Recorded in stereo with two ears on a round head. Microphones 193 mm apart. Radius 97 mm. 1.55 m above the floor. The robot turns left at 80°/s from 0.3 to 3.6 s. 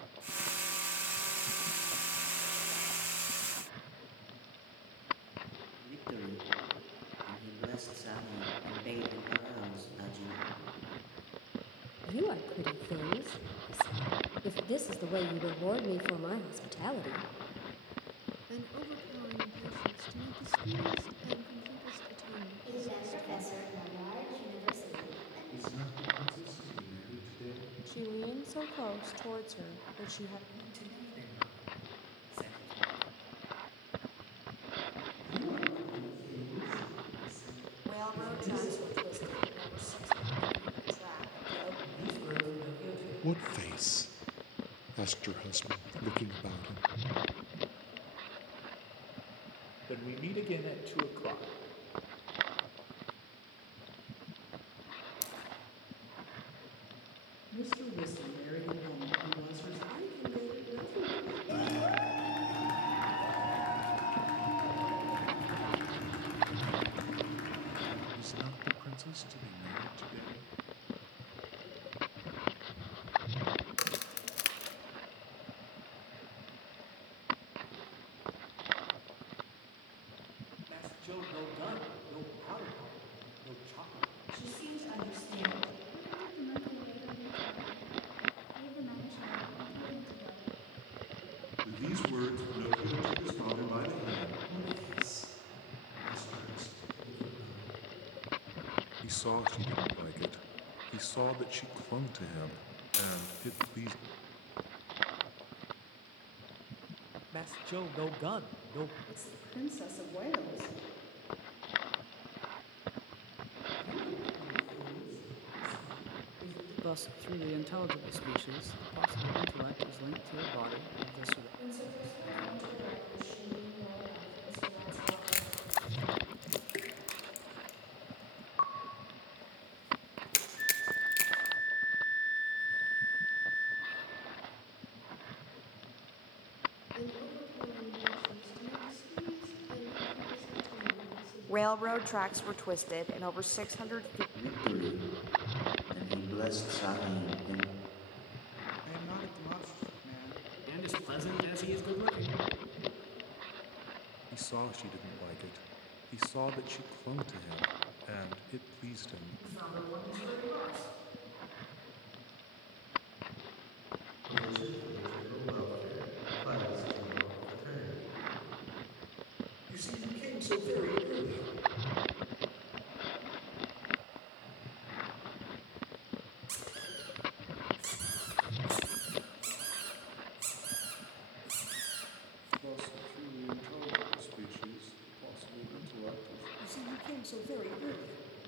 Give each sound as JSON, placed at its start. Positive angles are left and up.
{"t": 5.8, "sound": "a man speaking", "side_deg": -45, "distance_m": 3.0}
{"t": 12.1, "sound": "a woman speaking", "side_deg": 20, "distance_m": 1.2}
{"t": 18.5, "sound": "a woman speaking", "side_deg": -65, "distance_m": 0.9}
{"t": 22.6, "sound": "a woman speaking", "side_deg": -30, "distance_m": 6.5}
{"t": 25.5, "sound": "a man speaking", "side_deg": 10, "distance_m": 4.5}
{"t": 27.9, "sound": "a woman speaking", "side_deg": 20, "distance_m": 0.9}
{"t": 30.5, "sound": "a man speaking", "side_deg": -45, "distance_m": 4.0}
{"t": 35.2, "sound": "a woman speaking", "side_deg": -35, "distance_m": 8.0}
{"t": 37.9, "sound": "a woman speaking", "side_deg": -20, "distance_m": 3.0}
{"t": 41.8, "sound": "a man speaking", "side_deg": -90, "distance_m": 9.5}
{"t": 43.2, "sound": "a man speaking", "side_deg": 40, "distance_m": 0.6}
{"t": 49.9, "sound": "a man speaking", "side_deg": 25, "distance_m": 1.7}
{"t": 55.2, "sound": "scissors", "side_deg": 15, "distance_m": 1.0}
{"t": 57.5, "sound": "a woman speaking", "side_deg": 55, "distance_m": 3.0}
{"t": 59.9, "sound": "a woman speaking", "side_deg": -60, "distance_m": 4.0}
{"t": 61.5, "sound": "a clap", "side_deg": 40, "distance_m": 3.0}
{"t": 68.2, "sound": "a man speaking", "side_deg": -75, "distance_m": 1.0}
{"t": 73.8, "sound": "a crack", "side_deg": 50, "distance_m": 0.8}
{"t": 80.7, "sound": "a man speaking", "side_deg": -25, "distance_m": 3.5}
{"t": 84.3, "sound": "a woman speaking", "side_deg": -85, "distance_m": 9.5}
{"t": 85.9, "sound": "a woman speaking", "side_deg": 70, "distance_m": 4.0}
{"t": 91.6, "sound": "a man speaking", "side_deg": -80, "distance_m": 4.0}
{"t": 94.5, "sound": "a man speaking", "side_deg": -65, "distance_m": 9.5}
{"t": 99.0, "sound": "a man speaking", "side_deg": 55, "distance_m": 0.8}
{"t": 102.9, "sound": "dishes clattering", "side_deg": 35, "distance_m": 1.9}
{"t": 107.3, "sound": "a man speaking", "side_deg": -25, "distance_m": 0.8}
{"t": 109.1, "sound": "a woman speaking", "side_deg": 10, "distance_m": 4.0}
{"t": 113.8, "sound": "a woman speaking", "side_deg": -50, "distance_m": 7.0}
{"t": 116.8, "sound": "a man speaking", "side_deg": -65, "distance_m": 0.8}
{"t": 121.6, "sound": "a woman speaking", "side_deg": -50, "distance_m": 7.5}
{"t": 125.1, "sound": "a crack", "side_deg": 45, "distance_m": 1.0}
{"t": 130.6, "sound": "a flute", "side_deg": 55, "distance_m": 2.0}
{"t": 136.9, "sound": "a woman speaking", "side_deg": 40, "distance_m": 5.5}
{"t": 141.5, "sound": "a woman speaking", "side_deg": 5, "distance_m": 0.6}
{"t": 144.3, "sound": "a man speaking", "side_deg": 20, "distance_m": 3.5}
{"t": 148.8, "sound": "a woman speaking", "side_deg": 40, "distance_m": 1.8}
{"t": 150.7, "sound": "a man speaking", "side_deg": 75, "distance_m": 2.5}
{"t": 154.3, "sound": "a man speaking", "side_deg": 45, "distance_m": 0.9}
{"t": 159.4, "sound": "a man speaking", "side_deg": -85, "distance_m": 7.0}
{"t": 164.3, "sound": "a man speaking", "side_deg": -85, "distance_m": 7.5}
{"t": 169.7, "sound": "a man speaking", "side_deg": -40, "distance_m": 5.0}
{"t": 176.5, "sound": "a squeak", "side_deg": -55, "distance_m": 3.5}
{"t": 182.6, "sound": "a man speaking", "side_deg": -50, "distance_m": 2.5}
{"t": 186.6, "sound": "a man speaking", "side_deg": 30, "distance_m": 2.5}